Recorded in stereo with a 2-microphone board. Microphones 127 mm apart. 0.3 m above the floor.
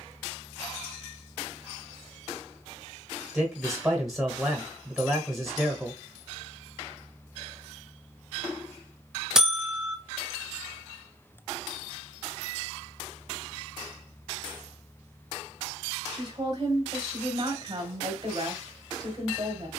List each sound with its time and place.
3.3 s a man speaking: centre (ahead or behind), 0.9 m
9.3 s a buzzer: 5° right (ahead or behind), 0.6 m
16.1 s a woman speaking: 35° right (ahead or behind), 1.6 m